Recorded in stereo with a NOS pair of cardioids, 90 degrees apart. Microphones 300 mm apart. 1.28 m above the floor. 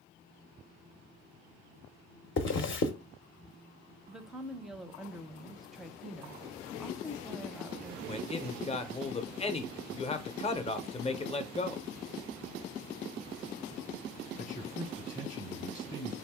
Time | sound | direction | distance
2.4 | a zipper | 40° left | 0.7 m
4.1 | a woman speaking | straight ahead | 0.7 m
8.1 | a man speaking | 20° left | 0.7 m
14.4 | a man speaking | straight ahead | 0.7 m